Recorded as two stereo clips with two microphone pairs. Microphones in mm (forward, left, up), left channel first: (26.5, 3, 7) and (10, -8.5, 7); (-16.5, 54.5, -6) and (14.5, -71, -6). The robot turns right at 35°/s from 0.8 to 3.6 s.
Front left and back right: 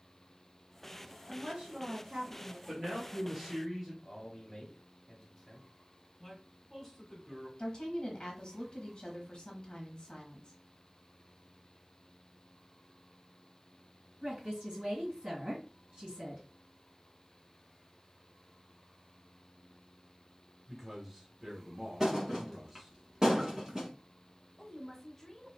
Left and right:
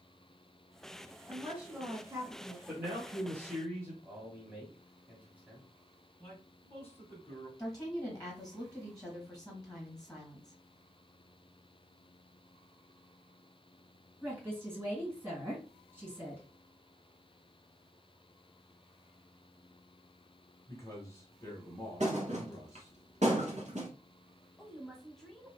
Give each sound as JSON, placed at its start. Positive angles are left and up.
{"t": 1.3, "sound": "a woman speaking", "azimuth_deg": -160, "distance_m": 1.3}
{"t": 2.7, "sound": "a man speaking", "azimuth_deg": -125, "distance_m": 1.4}
{"t": 4.0, "sound": "a man speaking", "azimuth_deg": -30, "distance_m": 1.2}
{"t": 6.2, "sound": "a man speaking", "azimuth_deg": 145, "distance_m": 1.0}
{"t": 7.6, "sound": "a woman speaking", "azimuth_deg": 25, "distance_m": 1.2}
{"t": 14.2, "sound": "a woman speaking", "azimuth_deg": -145, "distance_m": 2.5}
{"t": 20.7, "sound": "a man speaking", "azimuth_deg": 150, "distance_m": 1.1}
{"t": 22.0, "sound": "a thud", "azimuth_deg": -85, "distance_m": 1.3}
{"t": 24.6, "sound": "a woman speaking", "azimuth_deg": 25, "distance_m": 1.0}